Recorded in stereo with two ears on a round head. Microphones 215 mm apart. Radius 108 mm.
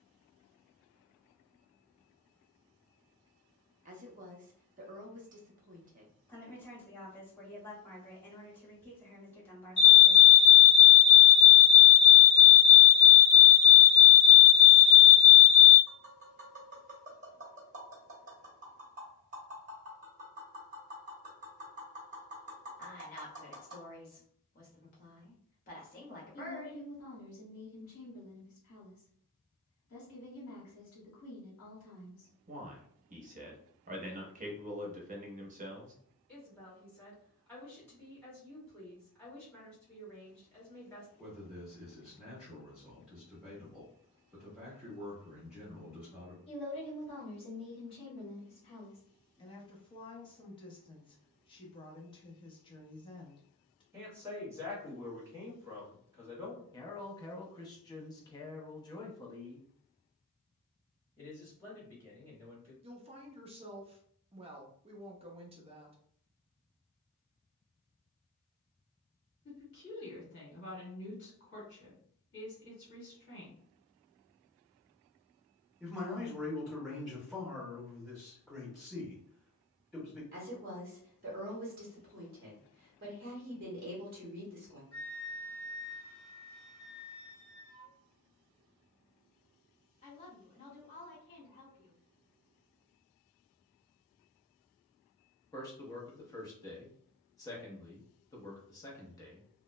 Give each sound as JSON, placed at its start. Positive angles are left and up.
{"t": 3.9, "sound": "a woman speaking", "side_deg": -30, "distance_m": 0.6}
{"t": 6.3, "sound": "a woman speaking", "side_deg": 10, "distance_m": 0.9}
{"t": 9.8, "sound": "a fire alarm", "side_deg": 25, "distance_m": 1.5}
{"t": 15.9, "sound": "tapping", "side_deg": -30, "distance_m": 0.9}
{"t": 22.8, "sound": "a woman speaking", "side_deg": 35, "distance_m": 1.1}
{"t": 26.3, "sound": "a woman speaking", "side_deg": 55, "distance_m": 1.3}
{"t": 32.5, "sound": "a man speaking", "side_deg": -30, "distance_m": 0.7}
{"t": 36.3, "sound": "a woman speaking", "side_deg": 5, "distance_m": 1.6}
{"t": 41.2, "sound": "a man speaking", "side_deg": -5, "distance_m": 0.9}
{"t": 46.5, "sound": "a woman speaking", "side_deg": 25, "distance_m": 1.1}
{"t": 49.4, "sound": "a woman speaking", "side_deg": 20, "distance_m": 0.6}
{"t": 53.9, "sound": "a man speaking", "side_deg": -10, "distance_m": 1.2}
{"t": 56.7, "sound": "a man speaking", "side_deg": 15, "distance_m": 0.6}
{"t": 61.2, "sound": "a man speaking", "side_deg": 5, "distance_m": 0.8}
{"t": 62.8, "sound": "a woman speaking", "side_deg": -25, "distance_m": 0.5}
{"t": 69.5, "sound": "a woman speaking", "side_deg": 45, "distance_m": 1.6}
{"t": 75.8, "sound": "a man speaking", "side_deg": 0, "distance_m": 1.6}
{"t": 80.3, "sound": "a woman speaking", "side_deg": -35, "distance_m": 0.9}
{"t": 84.9, "sound": "a flute", "side_deg": -5, "distance_m": 1.3}
{"t": 90.0, "sound": "a woman speaking", "side_deg": 25, "distance_m": 0.9}
{"t": 95.5, "sound": "a man speaking", "side_deg": 15, "distance_m": 0.7}